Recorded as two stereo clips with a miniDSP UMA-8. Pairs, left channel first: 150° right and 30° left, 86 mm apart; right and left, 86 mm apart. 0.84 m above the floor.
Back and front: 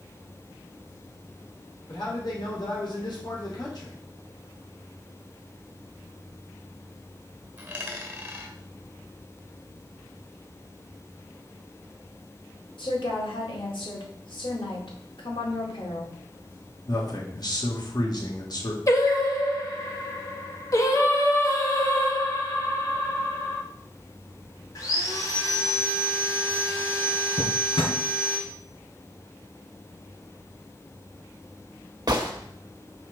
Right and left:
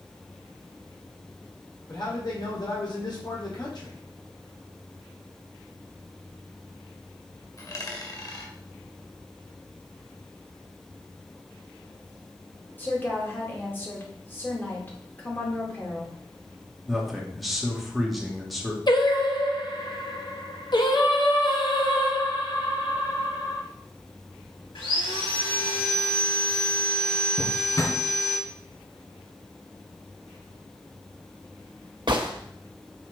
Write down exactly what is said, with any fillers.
But how did they know that I was in this part of the country? Sir Galahad answered, Sir Knight, come on your peril. Nothing is so freezing and certain.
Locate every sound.
1.9 s a man speaking: 120° right, 2 m
7.6 s a dropped coin: 40° right, 1.6 m
12.8 s a woman speaking: 155° right, 2 m
16.9 s a man speaking: straight behind, 1.6 m
18.9 s singing: 105° right, 1.0 m
24.8 s sawing: 105° right, 3 m
27.4 s a drawer: 140° right, 2.0 m
32.1 s a gunshot: 65° left, 1.0 m